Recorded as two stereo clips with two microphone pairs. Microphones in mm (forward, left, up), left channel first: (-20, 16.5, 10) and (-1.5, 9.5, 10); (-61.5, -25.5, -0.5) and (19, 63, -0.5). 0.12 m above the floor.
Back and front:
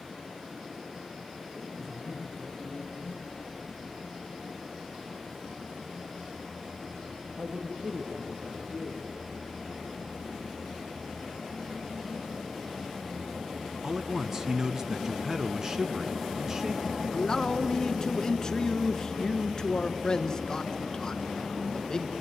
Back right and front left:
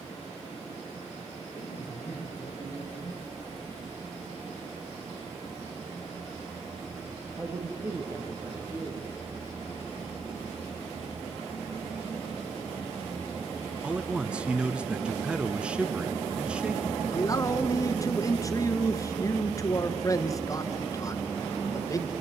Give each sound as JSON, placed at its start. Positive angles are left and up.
{"t": 1.6, "sound": "a man speaking", "azimuth_deg": -115, "distance_m": 8.0}
{"t": 7.4, "sound": "a woman speaking", "azimuth_deg": -15, "distance_m": 4.0}
{"t": 13.8, "sound": "a man speaking", "azimuth_deg": -20, "distance_m": 1.2}
{"t": 17.1, "sound": "a man speaking", "azimuth_deg": -170, "distance_m": 1.3}